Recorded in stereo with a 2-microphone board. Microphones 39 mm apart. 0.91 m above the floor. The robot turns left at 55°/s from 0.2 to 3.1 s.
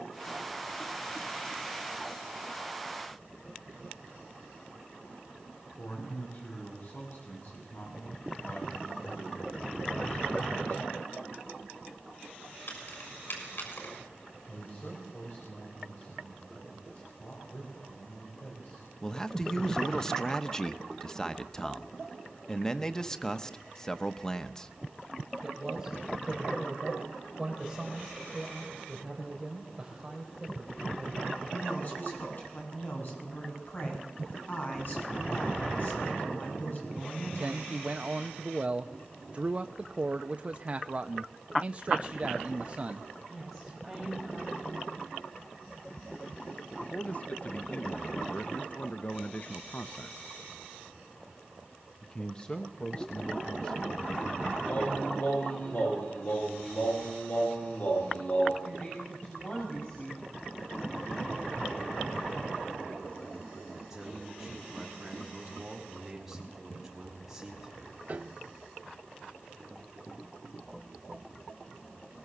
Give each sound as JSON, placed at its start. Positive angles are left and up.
{"t": 5.8, "sound": "a man speaking", "side_deg": 55, "distance_m": 8.0}
{"t": 12.7, "sound": "keys jangling", "side_deg": 75, "distance_m": 6.0}
{"t": 14.3, "sound": "a man speaking", "side_deg": 50, "distance_m": 5.5}
{"t": 19.0, "sound": "a man speaking", "side_deg": 15, "distance_m": 0.9}
{"t": 25.4, "sound": "a man speaking", "side_deg": -15, "distance_m": 4.0}
{"t": 31.5, "sound": "a man speaking", "side_deg": 50, "distance_m": 6.5}
{"t": 37.4, "sound": "a man speaking", "side_deg": -35, "distance_m": 0.6}
{"t": 43.3, "sound": "a woman speaking", "side_deg": 5, "distance_m": 4.5}
{"t": 46.8, "sound": "a man speaking", "side_deg": 35, "distance_m": 0.6}
{"t": 52.0, "sound": "a man speaking", "side_deg": 25, "distance_m": 1.2}
{"t": 54.7, "sound": "singing", "side_deg": 65, "distance_m": 9.0}
{"t": 58.6, "sound": "a woman speaking", "side_deg": 40, "distance_m": 5.5}
{"t": 63.7, "sound": "a man speaking", "side_deg": -10, "distance_m": 5.5}
{"t": 68.1, "sound": "a piano", "side_deg": -40, "distance_m": 0.5}